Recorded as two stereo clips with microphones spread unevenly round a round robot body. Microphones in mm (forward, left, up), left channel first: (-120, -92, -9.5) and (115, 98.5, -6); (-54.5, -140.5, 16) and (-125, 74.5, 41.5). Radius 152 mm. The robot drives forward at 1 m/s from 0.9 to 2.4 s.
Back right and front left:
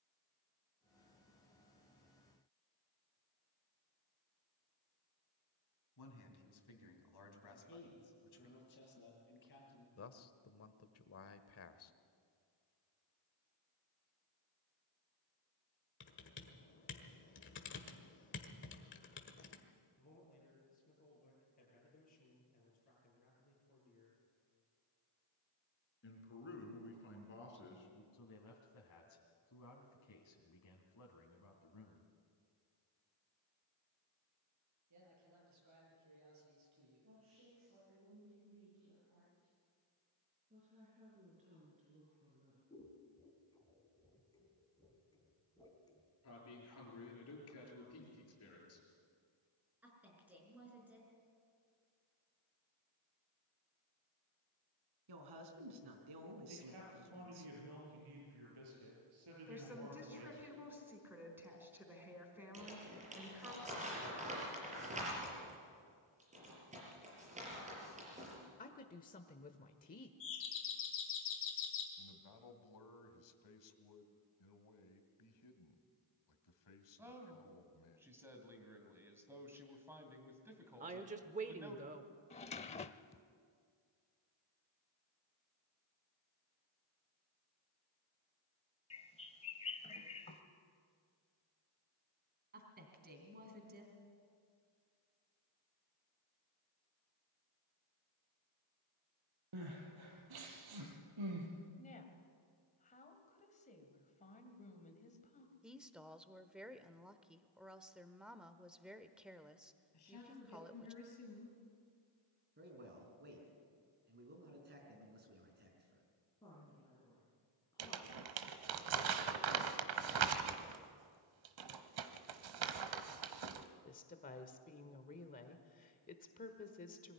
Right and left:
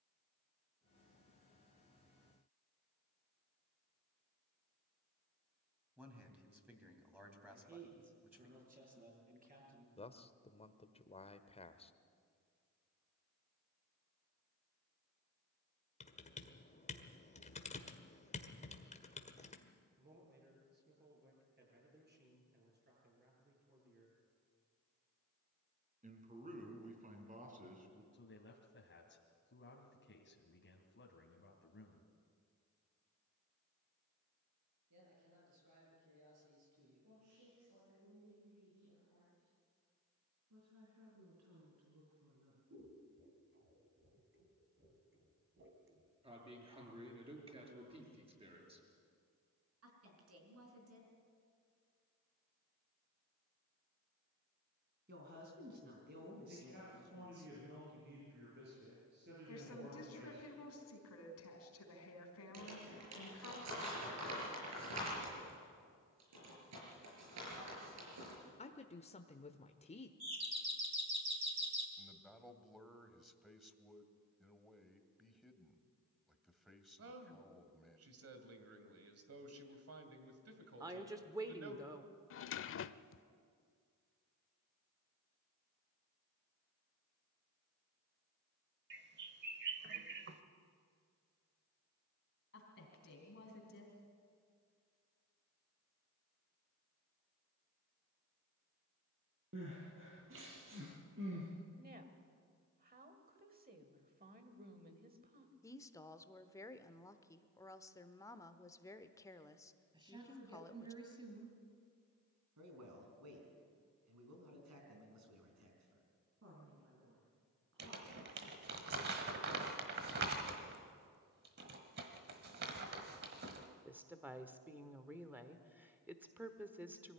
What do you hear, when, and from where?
6.0 s a man speaking: 165° right, 3.5 m
7.5 s a man speaking: 160° left, 8 m
10.0 s a man speaking: 120° right, 1.2 m
16.0 s typing on a keyboard: 110° right, 1.6 m
20.0 s a man speaking: 155° left, 9.5 m
26.0 s a man speaking: 165° left, 5 m
28.1 s a man speaking: 105° right, 2.5 m
34.9 s a man speaking: 75° left, 9 m
37.0 s a woman speaking: 85° left, 8.5 m
40.5 s a woman speaking: 105° left, 4.5 m
42.7 s scissors: 140° left, 3.5 m
46.2 s a man speaking: 175° left, 6.5 m
49.8 s a woman speaking: 125° left, 6 m
55.1 s a woman speaking: 50° left, 3.5 m
56.5 s a man speaking: 50° left, 7.5 m
59.5 s a woman speaking: 45° right, 4.5 m
62.5 s crumpling: 105° left, 6.5 m
68.6 s a woman speaking: 95° right, 0.9 m
70.2 s a doorbell: 175° left, 4 m
72.0 s a man speaking: 160° right, 2.5 m
77.0 s a man speaking: 120° left, 2.5 m
80.8 s a woman speaking: 40° left, 0.9 m
82.3 s a drawer: 75° right, 0.6 m
88.9 s a bird: 150° left, 1.3 m
92.5 s a woman speaking: 20° right, 3.5 m
99.5 s crying: 55° left, 4.5 m
101.8 s a woman speaking: 155° left, 2.5 m
105.6 s a woman speaking: 45° right, 0.8 m
109.9 s a woman speaking: 175° left, 7.5 m
112.6 s a man speaking: 95° left, 5 m
116.4 s a woman speaking: 140° left, 5.5 m
117.8 s crumpling: 50° left, 1.3 m
123.8 s a woman speaking: 165° right, 1.4 m